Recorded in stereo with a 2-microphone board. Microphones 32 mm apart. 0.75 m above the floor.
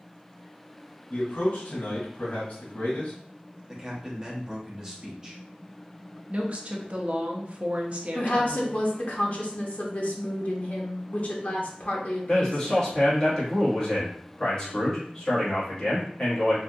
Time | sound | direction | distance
1.1 | a man speaking | 50° left (ahead or behind) | 1.4 m
3.7 | a man speaking | 20° right (ahead or behind) | 0.7 m
6.3 | a woman speaking | 40° right (ahead or behind) | 0.6 m
8.2 | a woman speaking | 50° left (ahead or behind) | 0.7 m
12.3 | a man speaking | 20° left (ahead or behind) | 1.7 m